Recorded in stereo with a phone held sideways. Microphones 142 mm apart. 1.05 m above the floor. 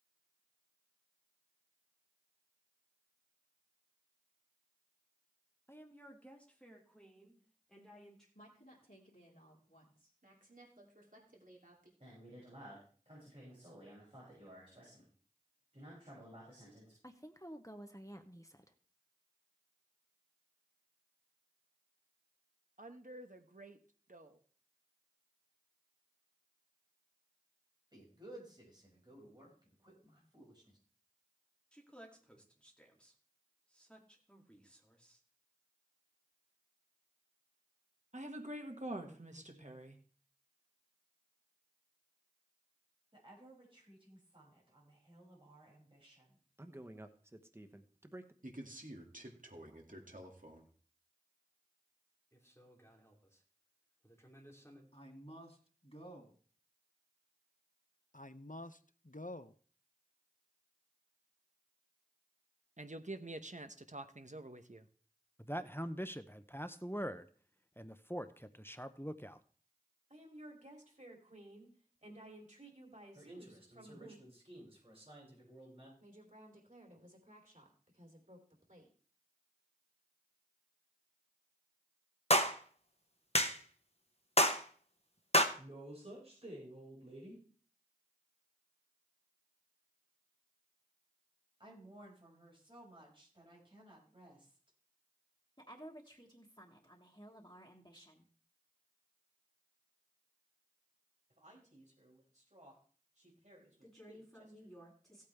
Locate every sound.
5.7 s a woman speaking: 15° left (ahead or behind), 0.9 m; by 8.2 s 5° left (ahead or behind), 4 m
8.3 s a woman speaking: 90° left, 2 m
10.2 s a woman speaking: 75° right (ahead or behind), 3 m
12.0 s a man speaking: 40° right (ahead or behind), 6.5 m
17.0 s a woman speaking: 25° left (ahead or behind), 0.7 m
22.8 s a woman speaking: 70° right (ahead or behind), 1.0 m
27.9 s a man speaking: 30° right (ahead or behind), 6 m
31.7 s a man speaking: 5° left (ahead or behind), 2.5 m
38.1 s a woman speaking: 55° right (ahead or behind), 1.6 m
43.1 s a woman speaking: 40° right (ahead or behind), 6.5 m
46.6 s a man speaking: 15° right (ahead or behind), 1.0 m
48.4 s a man speaking: 70° right (ahead or behind), 2 m
52.3 s a man speaking: 20° left (ahead or behind), 3 m
54.9 s a man speaking: 50° left (ahead or behind), 2.0 m
58.1 s a man speaking: 65° left (ahead or behind), 0.6 m
62.8 s a man speaking: 60° right (ahead or behind), 0.8 m
65.4 s a man speaking: 15° left (ahead or behind), 0.6 m
70.1 s a woman speaking: 60° right (ahead or behind), 3 m
73.2 s a man speaking: 40° right (ahead or behind), 8.5 m
76.0 s a woman speaking: 65° right (ahead or behind), 3.5 m
82.3 s a clap: 45° left (ahead or behind), 0.8 m
85.6 s a woman speaking: 45° right (ahead or behind), 5 m
91.6 s a woman speaking: 35° right (ahead or behind), 5.5 m
95.6 s a woman speaking: 35° left (ahead or behind), 1.3 m
101.3 s a man speaking: 60° right (ahead or behind), 5 m
103.8 s a woman speaking: 5° left (ahead or behind), 8.5 m